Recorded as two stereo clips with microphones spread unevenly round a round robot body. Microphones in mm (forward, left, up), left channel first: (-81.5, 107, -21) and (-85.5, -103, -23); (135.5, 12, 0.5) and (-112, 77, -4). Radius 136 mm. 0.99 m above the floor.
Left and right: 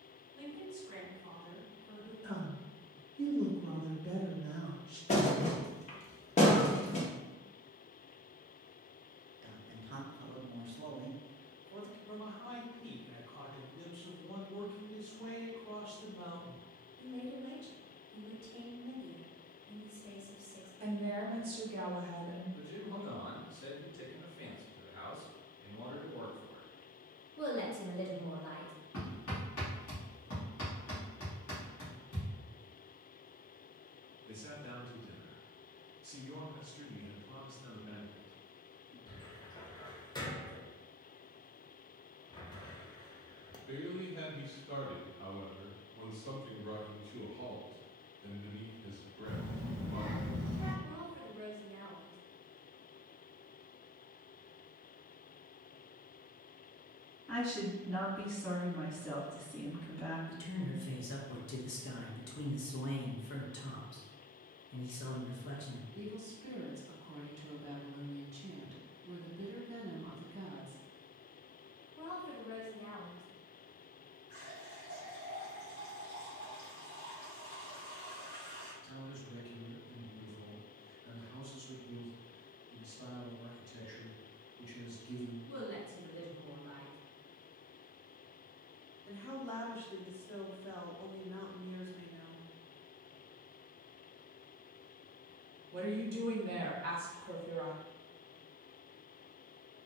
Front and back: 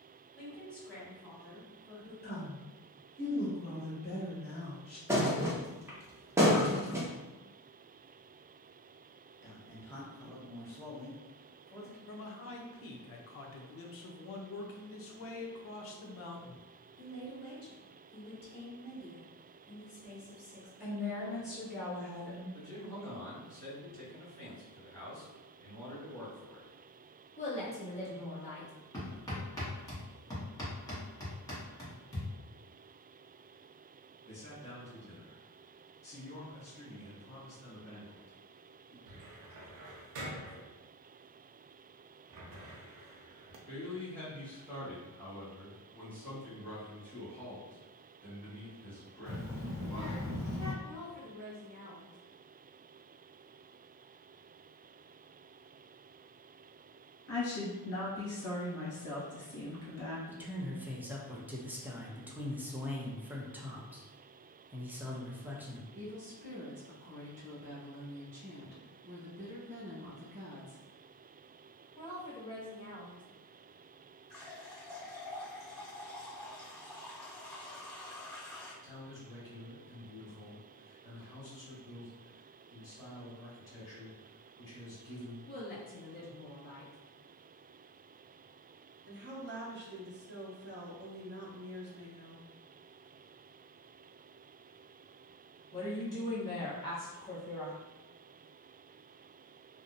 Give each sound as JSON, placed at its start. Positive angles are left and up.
{"t": 0.3, "sound": "a woman speaking", "azimuth_deg": 70, "distance_m": 1.7}
{"t": 2.2, "sound": "a woman speaking", "azimuth_deg": 30, "distance_m": 1.1}
{"t": 5.1, "sound": "a thud", "azimuth_deg": 95, "distance_m": 0.5}
{"t": 9.4, "sound": "a man speaking", "azimuth_deg": -95, "distance_m": 0.5}
{"t": 12.1, "sound": "a man speaking", "azimuth_deg": 20, "distance_m": 0.5}
{"t": 17.0, "sound": "a woman speaking", "azimuth_deg": 50, "distance_m": 1.5}
{"t": 20.8, "sound": "a woman speaking", "azimuth_deg": -110, "distance_m": 0.5}
{"t": 22.5, "sound": "a man speaking", "azimuth_deg": 65, "distance_m": 1.8}
{"t": 27.4, "sound": "a woman speaking", "azimuth_deg": 45, "distance_m": 1.4}
{"t": 28.9, "sound": "hammering", "azimuth_deg": 60, "distance_m": 1.0}
{"t": 34.3, "sound": "a man speaking", "azimuth_deg": -60, "distance_m": 0.9}
{"t": 39.1, "sound": "a cupboard door", "azimuth_deg": 160, "distance_m": 0.5}
{"t": 43.7, "sound": "a man speaking", "azimuth_deg": 70, "distance_m": 1.3}
{"t": 49.2, "sound": "a child speaking", "azimuth_deg": 90, "distance_m": 1.2}
{"t": 50.8, "sound": "a woman speaking", "azimuth_deg": -130, "distance_m": 0.7}
{"t": 57.3, "sound": "a woman speaking", "azimuth_deg": 15, "distance_m": 1.7}
{"t": 60.3, "sound": "a man speaking", "azimuth_deg": 85, "distance_m": 0.5}
{"t": 65.9, "sound": "a woman speaking", "azimuth_deg": -140, "distance_m": 0.9}
{"t": 72.0, "sound": "a woman speaking", "azimuth_deg": 55, "distance_m": 0.9}
{"t": 74.3, "sound": "a running tap", "azimuth_deg": 65, "distance_m": 1.7}
{"t": 78.8, "sound": "a man speaking", "azimuth_deg": 60, "distance_m": 1.7}
{"t": 85.5, "sound": "a woman speaking", "azimuth_deg": 40, "distance_m": 0.5}
{"t": 89.1, "sound": "a woman speaking", "azimuth_deg": 165, "distance_m": 0.6}
{"t": 95.7, "sound": "a woman speaking", "azimuth_deg": -85, "distance_m": 0.7}